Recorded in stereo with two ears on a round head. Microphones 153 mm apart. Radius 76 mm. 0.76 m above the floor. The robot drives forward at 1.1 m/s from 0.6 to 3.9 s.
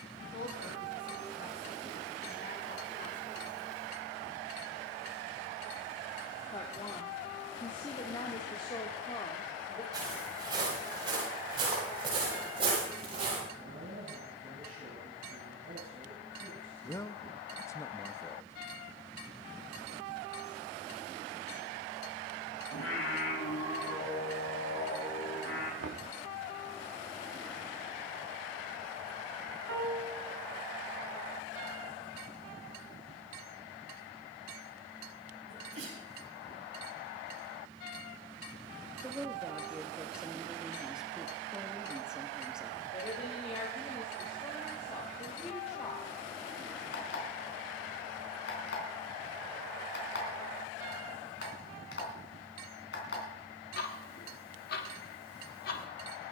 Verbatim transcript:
Part one. Conceited man is the sole cause. Well, it's not my fault. The little dog here puts on the greenhouse poop cold and sometimes out. Better than any argument is to destroy myself. If you try.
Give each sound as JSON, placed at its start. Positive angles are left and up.
{"t": 0.2, "sound": "a woman speaking", "side_deg": 85, "distance_m": 3.5}
{"t": 6.5, "sound": "a woman speaking", "side_deg": 30, "distance_m": 1.4}
{"t": 9.9, "sound": "footsteps", "side_deg": -25, "distance_m": 9.5}
{"t": 13.5, "sound": "a man speaking", "side_deg": -55, "distance_m": 5.5}
{"t": 16.9, "sound": "a man speaking", "side_deg": 15, "distance_m": 0.7}
{"t": 22.7, "sound": "singing", "side_deg": 85, "distance_m": 7.5}
{"t": 25.8, "sound": "knocking", "side_deg": -80, "distance_m": 0.9}
{"t": 29.7, "sound": "a piano", "side_deg": -85, "distance_m": 3.5}
{"t": 35.5, "sound": "a sneeze", "side_deg": -80, "distance_m": 4.5}
{"t": 39.0, "sound": "a woman speaking", "side_deg": -5, "distance_m": 1.4}
{"t": 42.9, "sound": "a woman speaking", "side_deg": 35, "distance_m": 3.0}
{"t": 46.9, "sound": "an alarm clock", "side_deg": 75, "distance_m": 3.5}
{"t": 53.8, "sound": "ticking", "side_deg": 60, "distance_m": 1.6}